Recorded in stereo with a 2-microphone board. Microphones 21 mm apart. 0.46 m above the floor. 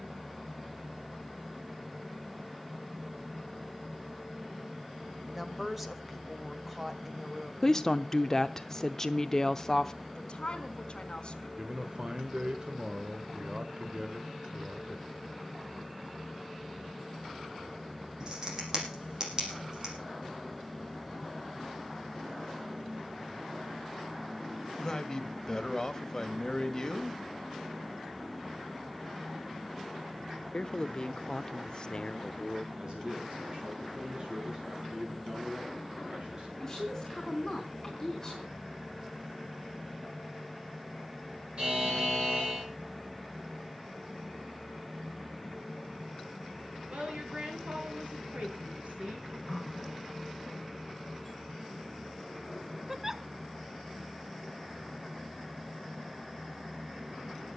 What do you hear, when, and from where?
5.2 s a woman speaking: 5° right (ahead or behind), 2.0 m
7.6 s a woman speaking: 20° left (ahead or behind), 0.7 m
10.1 s a woman speaking: 40° left (ahead or behind), 2.5 m
11.6 s a man speaking: 35° right (ahead or behind), 1.7 m
18.2 s a crack: 30° right (ahead or behind), 7.5 m
24.8 s a man speaking: 25° left (ahead or behind), 2.0 m
30.5 s a man speaking: 40° left (ahead or behind), 1.0 m
32.8 s a man speaking: 45° right (ahead or behind), 8 m
36.6 s a woman speaking: 15° left (ahead or behind), 3.5 m
41.6 s a buzzer: 30° right (ahead or behind), 9.5 m
46.9 s a woman speaking: 65° right (ahead or behind), 6 m
49.5 s a running tap: 10° left (ahead or behind), 5 m
52.9 s a giggle: 20° right (ahead or behind), 0.6 m